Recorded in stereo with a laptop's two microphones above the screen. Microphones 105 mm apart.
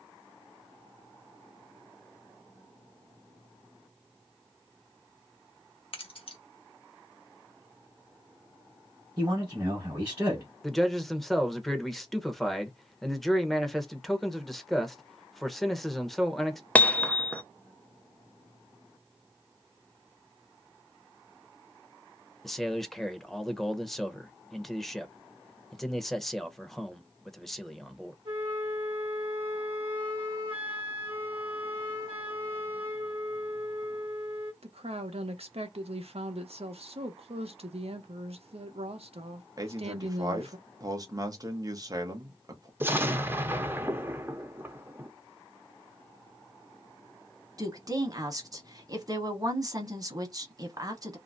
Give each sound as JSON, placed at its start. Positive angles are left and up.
{"t": 5.9, "sound": "keys jangling", "side_deg": 60, "distance_m": 1.0}
{"t": 9.2, "sound": "a man speaking", "side_deg": -20, "distance_m": 1.1}
{"t": 10.6, "sound": "a man speaking", "side_deg": 0, "distance_m": 0.9}
{"t": 16.8, "sound": "hammering", "side_deg": 15, "distance_m": 0.5}
{"t": 22.4, "sound": "a man speaking", "side_deg": 0, "distance_m": 0.8}
{"t": 28.2, "sound": "a flute", "side_deg": -50, "distance_m": 0.9}
{"t": 34.6, "sound": "a woman speaking", "side_deg": -75, "distance_m": 0.8}
{"t": 39.6, "sound": "a man speaking", "side_deg": -35, "distance_m": 0.7}
{"t": 42.8, "sound": "an explosion", "side_deg": -20, "distance_m": 0.7}
{"t": 47.6, "sound": "a woman speaking", "side_deg": -35, "distance_m": 1.1}